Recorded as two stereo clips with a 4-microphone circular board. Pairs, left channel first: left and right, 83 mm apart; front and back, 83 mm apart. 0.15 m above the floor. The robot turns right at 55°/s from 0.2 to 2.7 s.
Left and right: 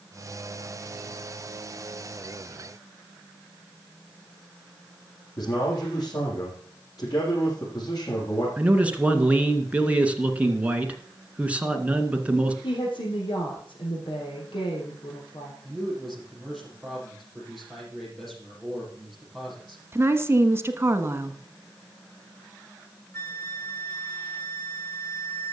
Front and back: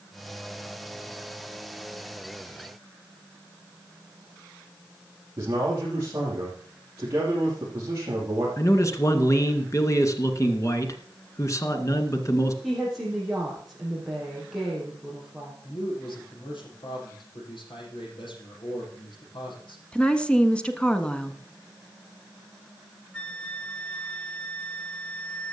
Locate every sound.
5.4 s a man speaking: 125° left, 5 m
8.6 s a man speaking: 25° right, 1.9 m
12.6 s a woman speaking: 90° left, 4.5 m
15.6 s a man speaking: straight ahead, 6.5 m
19.9 s a woman speaking: 65° right, 1.3 m
23.1 s a flute: 65° left, 0.8 m